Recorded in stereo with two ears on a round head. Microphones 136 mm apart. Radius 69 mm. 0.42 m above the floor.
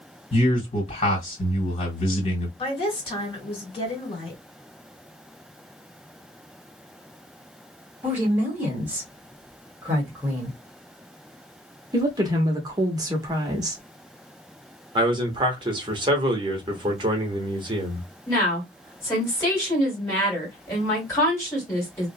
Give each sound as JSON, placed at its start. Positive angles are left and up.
{"t": 0.3, "sound": "a man speaking", "side_deg": 35, "distance_m": 1.8}
{"t": 2.6, "sound": "a woman speaking", "side_deg": 40, "distance_m": 1.8}
{"t": 8.0, "sound": "a woman speaking", "side_deg": -10, "distance_m": 1.4}
{"t": 11.9, "sound": "a woman speaking", "side_deg": -25, "distance_m": 0.8}
{"t": 14.9, "sound": "a man speaking", "side_deg": -30, "distance_m": 0.9}
{"t": 18.3, "sound": "a woman speaking", "side_deg": 20, "distance_m": 1.5}